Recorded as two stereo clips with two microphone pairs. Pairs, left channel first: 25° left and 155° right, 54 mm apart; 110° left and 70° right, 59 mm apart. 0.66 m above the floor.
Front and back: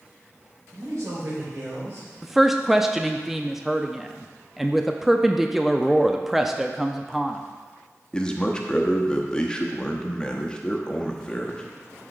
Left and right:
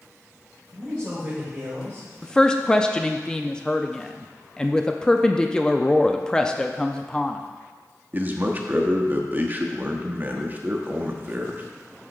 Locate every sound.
0.7 s a man speaking: 145° right, 3.5 m; by 2.1 s 110° right, 2 m
2.2 s a woman speaking: 135° left, 0.5 m
8.1 s a man speaking: 40° right, 1.0 m